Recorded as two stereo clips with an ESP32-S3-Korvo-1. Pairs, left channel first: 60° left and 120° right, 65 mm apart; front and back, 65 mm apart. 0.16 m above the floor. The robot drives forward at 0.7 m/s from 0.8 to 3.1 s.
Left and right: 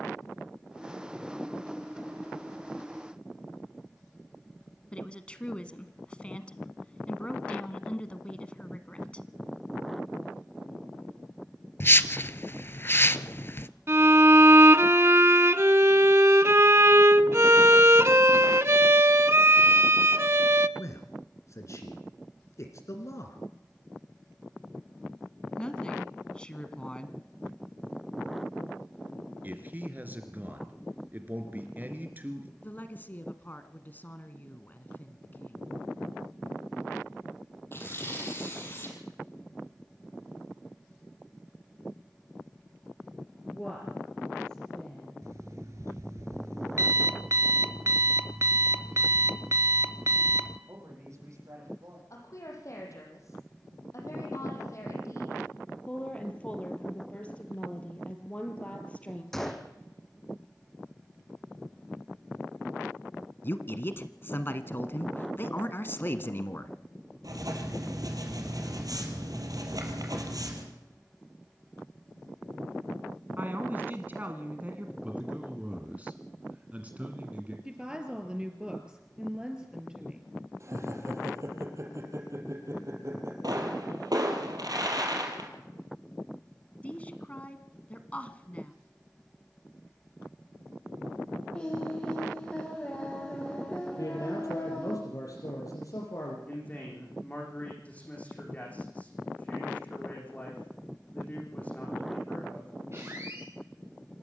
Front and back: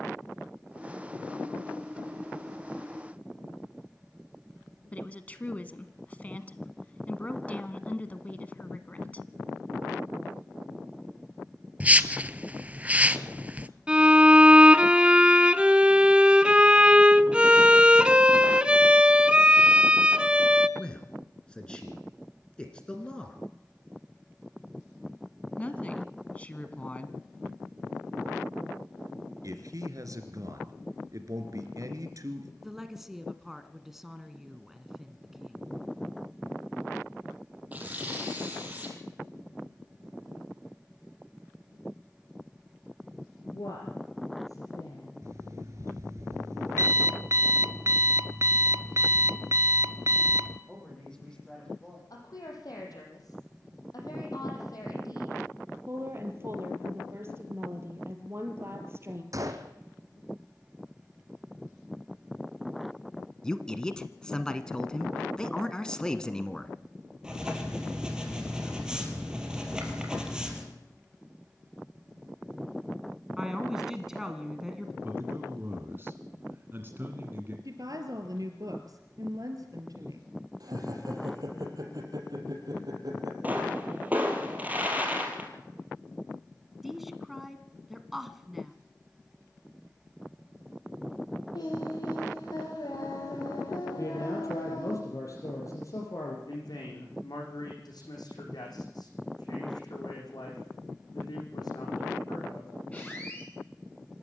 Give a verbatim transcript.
But it was a truism, a phantom, and broke down under the weight of her regret. Well, said she, it's the law. Nothing, she replied. If he has a gun, it won't be any too... The legacy of a part would dishonor you and offend the king. What? Over these we spread a foot. A queer affair, Jervis. A very odd affair indeed. Fuller and fuller grew the burst of melody as one glad strain. You idiot, somebody told him. They aren't our slaves anymore. I always did tell you that your... But the girl rose and standing again... She buys all the new books and lends them to me. Dee, she cried, they're off now. We have now tried most of our stores, and so far... In vain, Marguerite dismissed her guests, changed her way of life. The Duke was not to be heard of.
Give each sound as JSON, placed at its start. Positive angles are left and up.
{"t": 4.9, "sound": "a woman speaking", "azimuth_deg": 15, "distance_m": 1.1}
{"t": 11.8, "sound": "a whoosh", "azimuth_deg": 115, "distance_m": 0.5}
{"t": 13.9, "sound": "a violin", "azimuth_deg": -115, "distance_m": 0.5}
{"t": 20.8, "sound": "a man speaking", "azimuth_deg": 70, "distance_m": 1.9}
{"t": 25.6, "sound": "a woman speaking", "azimuth_deg": 10, "distance_m": 1.2}
{"t": 29.4, "sound": "a man speaking", "azimuth_deg": -175, "distance_m": 2.5}
{"t": 32.6, "sound": "a woman speaking", "azimuth_deg": 100, "distance_m": 1.4}
{"t": 37.7, "sound": "tearing paper", "azimuth_deg": 115, "distance_m": 4.0}
{"t": 43.4, "sound": "a woman speaking", "azimuth_deg": -15, "distance_m": 3.0}
{"t": 45.2, "sound": "an alarm clock", "azimuth_deg": -150, "distance_m": 0.9}
{"t": 50.7, "sound": "a man speaking", "azimuth_deg": -80, "distance_m": 7.5}
{"t": 52.1, "sound": "a woman speaking", "azimuth_deg": 20, "distance_m": 6.0}
{"t": 55.9, "sound": "a woman speaking", "azimuth_deg": 130, "distance_m": 3.5}
{"t": 59.3, "sound": "a gunshot", "azimuth_deg": 145, "distance_m": 2.0}
{"t": 63.4, "sound": "a man speaking", "azimuth_deg": 70, "distance_m": 1.2}
{"t": 67.2, "sound": "writing", "azimuth_deg": -105, "distance_m": 3.0}
{"t": 73.4, "sound": "a woman speaking", "azimuth_deg": -105, "distance_m": 1.5}
{"t": 75.0, "sound": "a man speaking", "azimuth_deg": -170, "distance_m": 1.9}
{"t": 77.7, "sound": "a woman speaking", "azimuth_deg": 165, "distance_m": 2.5}
{"t": 80.6, "sound": "laughter", "azimuth_deg": -160, "distance_m": 4.0}
{"t": 83.4, "sound": "a pop", "azimuth_deg": -115, "distance_m": 3.0}
{"t": 86.8, "sound": "a woman speaking", "azimuth_deg": 95, "distance_m": 1.6}
{"t": 91.5, "sound": "singing", "azimuth_deg": -10, "distance_m": 6.5}
{"t": 94.0, "sound": "a man speaking", "azimuth_deg": 35, "distance_m": 5.0}
{"t": 96.5, "sound": "a man speaking", "azimuth_deg": -10, "distance_m": 8.5}
{"t": 102.9, "sound": "a squeak", "azimuth_deg": -70, "distance_m": 5.5}